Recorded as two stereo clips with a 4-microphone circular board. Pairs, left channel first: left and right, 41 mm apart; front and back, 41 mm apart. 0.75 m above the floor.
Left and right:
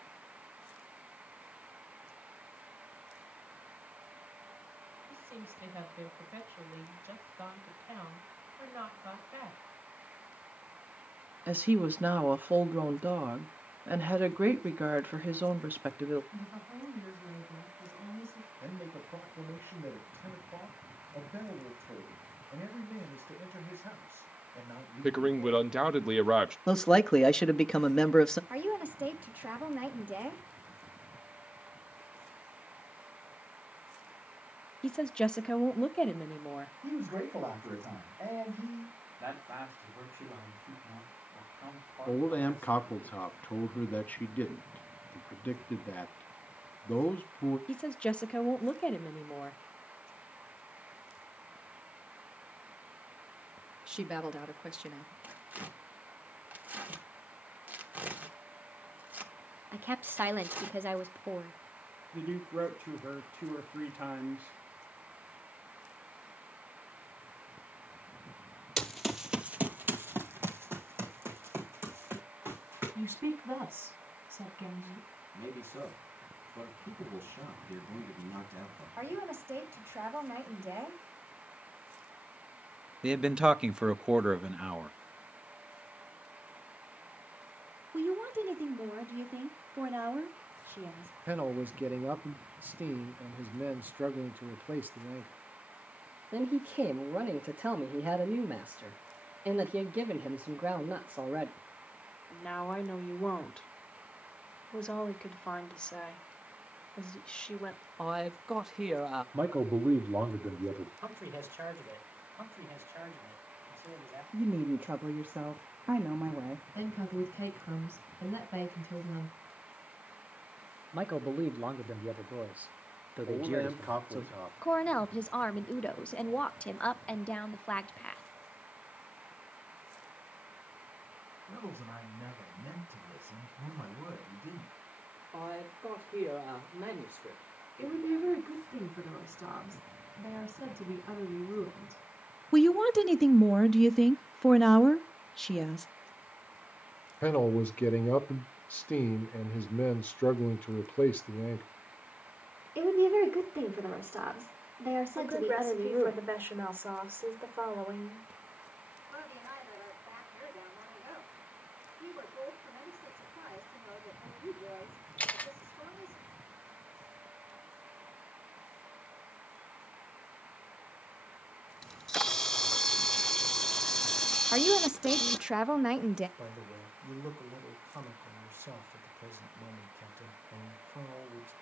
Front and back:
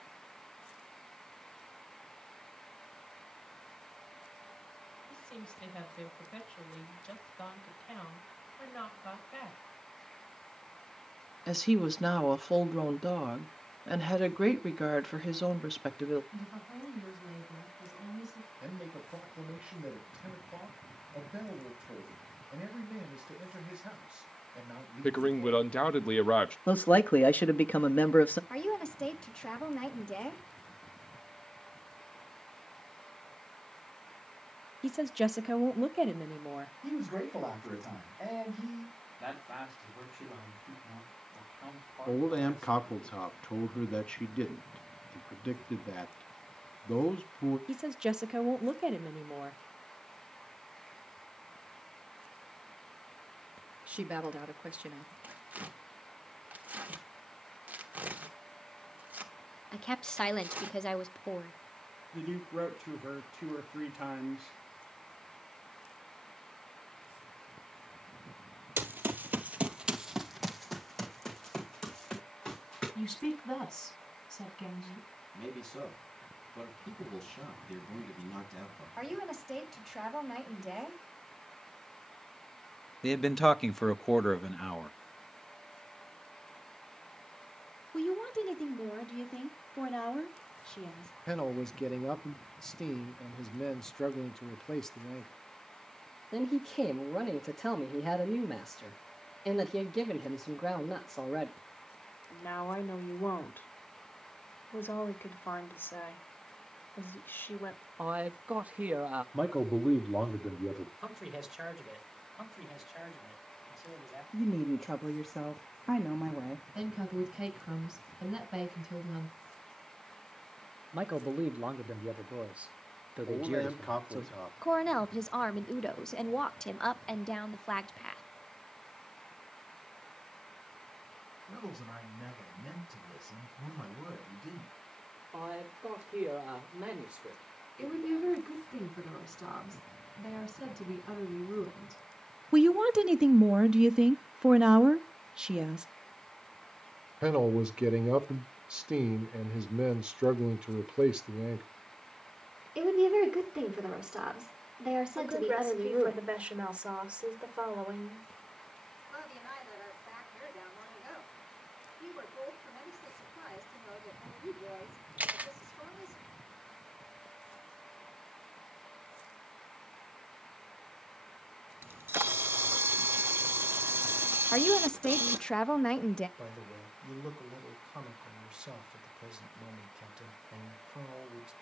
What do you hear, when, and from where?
5.1 s a woman speaking: 70° right, 4 m
11.5 s a woman speaking: 85° right, 1.0 m
16.3 s a woman speaking: 95° right, 5.5 m
18.6 s a man speaking: 100° right, 3.5 m
25.0 s a man speaking: 35° right, 0.6 m
26.7 s a man speaking: 20° left, 0.6 m
28.5 s a woman speaking: 60° right, 1.6 m
34.8 s a woman speaking: 95° left, 0.8 m
36.8 s a man speaking: 85° right, 4.5 m
39.2 s a man speaking: 90° right, 4.5 m
42.1 s a man speaking: 60° left, 1.2 m
47.7 s a woman speaking: 120° left, 0.8 m
53.9 s a woman speaking: 150° right, 1.2 m
55.2 s tearing paper: 135° right, 1.2 m
59.7 s a woman speaking: 70° right, 0.9 m
62.1 s a man speaking: 95° right, 1.6 m
68.8 s running footsteps: 165° left, 1.5 m; by 72.8 s 70° right, 5.5 m
73.0 s a woman speaking: 75° right, 5.5 m
75.3 s a man speaking: 75° right, 7 m
79.0 s a woman speaking: 85° right, 4 m
83.0 s a man speaking: 70° right, 0.5 m
87.9 s a woman speaking: 70° right, 2.0 m
91.3 s a man speaking: 75° right, 0.8 m
96.3 s a man speaking: 85° right, 1.0 m
102.3 s a woman speaking: 20° left, 1.4 m
108.0 s a man speaking: 160° right, 0.7 m
109.3 s a man speaking: 90° right, 1.2 m
111.0 s a man speaking: 95° right, 3.5 m
112.4 s a man speaking: 90° right, 5 m
114.3 s a woman speaking: 85° right, 0.9 m
116.8 s a woman speaking: 105° right, 4.5 m
120.9 s a man speaking: 130° right, 0.8 m
123.3 s a man speaking: 80° right, 1.7 m
124.6 s a woman speaking: 65° left, 0.7 m
131.5 s a man speaking: 85° right, 7 m
135.3 s a man speaking: 110° right, 2.5 m
137.8 s a woman speaking: 80° right, 8 m
142.5 s a woman speaking: 160° left, 0.7 m
147.2 s a man speaking: 120° left, 0.8 m
152.8 s a woman speaking: 110° right, 2.5 m
155.2 s a woman speaking: 120° right, 2 m
159.1 s a woman speaking: 80° right, 8.5 m
165.2 s a camera shutter: 135° left, 0.5 m
171.8 s a camera shutter: 165° left, 0.6 m
174.5 s a woman speaking: 40° right, 0.6 m
176.4 s a man speaking: 110° right, 2.5 m